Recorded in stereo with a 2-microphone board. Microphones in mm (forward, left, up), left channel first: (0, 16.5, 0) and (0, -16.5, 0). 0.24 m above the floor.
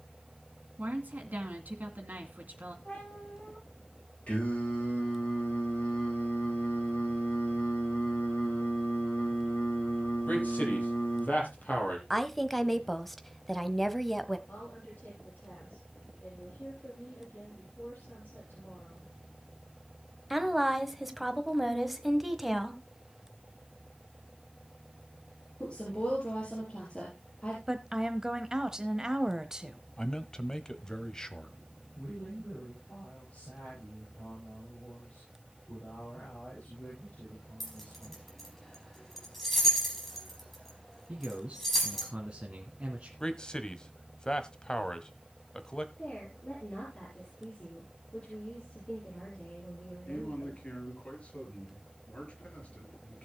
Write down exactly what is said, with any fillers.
Warren sat down and took out the knife, which fell. Great cities, vast power. I think I may boast that I never yet went. I'll undertake the task, and you'll hear from me again before sunset tomorrow. Analyze his probable motives in detail. Put some boiled rice on a platter. I'd... But I am going out in an hour or two. I meant to make it very short. We linger with files sagging upon our oars, with our eyes riveted upon this one. He goes in a condescending amateur. Great cities, vast powers, a collect. There, let not that displease you, which we used to think in our day when we were. You on the cairn quite suddenly, march past it.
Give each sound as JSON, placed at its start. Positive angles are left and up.
{"t": 0.8, "sound": "a woman speaking", "side_deg": -60, "distance_m": 2.0}
{"t": 2.9, "sound": "a cat meowing", "side_deg": 45, "distance_m": 9.0}
{"t": 4.3, "sound": "singing", "side_deg": 45, "distance_m": 9.5}
{"t": 10.3, "sound": "a man speaking", "side_deg": 60, "distance_m": 5.5}
{"t": 12.1, "sound": "a woman speaking", "side_deg": 5, "distance_m": 1.0}
{"t": 14.5, "sound": "a woman speaking", "side_deg": 70, "distance_m": 7.5}
{"t": 20.3, "sound": "a woman speaking", "side_deg": 0, "distance_m": 1.6}
{"t": 25.6, "sound": "a woman speaking", "side_deg": 35, "distance_m": 6.0}
{"t": 27.7, "sound": "a woman speaking", "side_deg": -15, "distance_m": 0.9}
{"t": 30.0, "sound": "a man speaking", "side_deg": 20, "distance_m": 1.1}
{"t": 31.9, "sound": "a woman speaking", "side_deg": 50, "distance_m": 9.5}
{"t": 37.6, "sound": "keys jangling", "side_deg": 5, "distance_m": 5.0}
{"t": 41.1, "sound": "a man speaking", "side_deg": -35, "distance_m": 2.0}
{"t": 43.2, "sound": "a man speaking", "side_deg": 25, "distance_m": 1.1}
{"t": 46.0, "sound": "a woman speaking", "side_deg": 35, "distance_m": 6.0}
{"t": 50.1, "sound": "a man speaking", "side_deg": 40, "distance_m": 5.0}